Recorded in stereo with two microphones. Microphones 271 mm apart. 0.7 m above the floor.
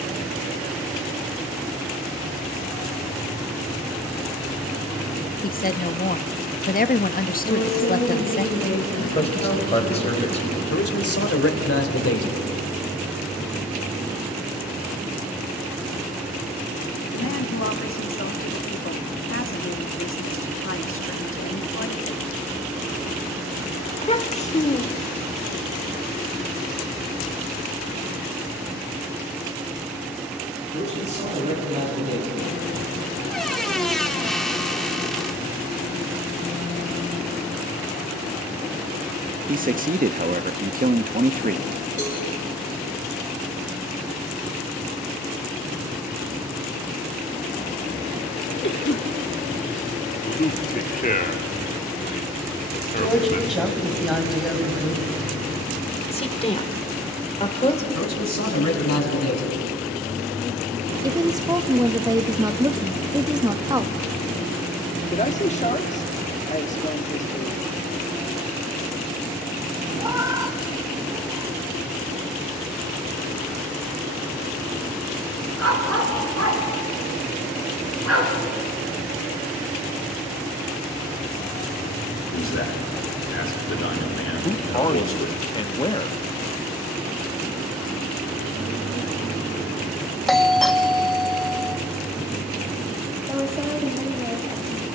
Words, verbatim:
He said no more, but everyone understood that he slept on the second. Questions about the circuit, for which we sought a recognizable data. The man who offers himself to the people has a daily business to try and strengthen to anyone. That's me. Which we sought a recognizable data. He succeeded, however, in killing twenty-three. Take care. George jumped with the idea of the group. Sit down. Of course, George was sought a recognizable data. If it is spoken when the baby is not looking, it is not help. Did I see sharks? I explained history. Who's that? Asked the Diamond Man. Who are you and where? There was somebody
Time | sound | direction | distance
5.4 | a woman speaking | 30° left (ahead or behind) | 0.6 m
7.5 | a woman speaking | 25° left (ahead or behind) | 5.5 m
9.0 | a man speaking | 25° left (ahead or behind) | 3.5 m
10.7 | a man speaking | 55° left (ahead or behind) | 2.5 m
17.1 | a woman speaking | 50° left (ahead or behind) | 1.6 m
23.9 | a child speaking | 25° left (ahead or behind) | 1.0 m
30.7 | a man speaking | 25° right (ahead or behind) | 9 m
33.3 | a squeak | centre (ahead or behind) | 1.3 m
39.5 | a man speaking | 30° right (ahead or behind) | 0.6 m
42.0 | a cowbell | 30° right (ahead or behind) | 7.5 m
48.6 | a cough | 45° left (ahead or behind) | 1.6 m
50.2 | a man speaking | 30° left (ahead or behind) | 1.3 m
53.0 | a woman speaking | centre (ahead or behind) | 4 m
56.1 | a woman speaking | 20° left (ahead or behind) | 2.5 m
57.9 | a man speaking | 65° left (ahead or behind) | 5.5 m
61.0 | a woman speaking | 15° right (ahead or behind) | 0.7 m
65.1 | a man speaking | 25° left (ahead or behind) | 1.4 m
70.0 | a cat meowing | 10° right (ahead or behind) | 1.3 m
75.6 | a dog barking | 60° right (ahead or behind) | 3.5 m
82.3 | a man speaking | 50° left (ahead or behind) | 2.5 m
84.4 | a man speaking | 20° left (ahead or behind) | 0.8 m
90.3 | a doorbell | centre (ahead or behind) | 1.1 m
93.3 | a woman speaking | 10° right (ahead or behind) | 1.7 m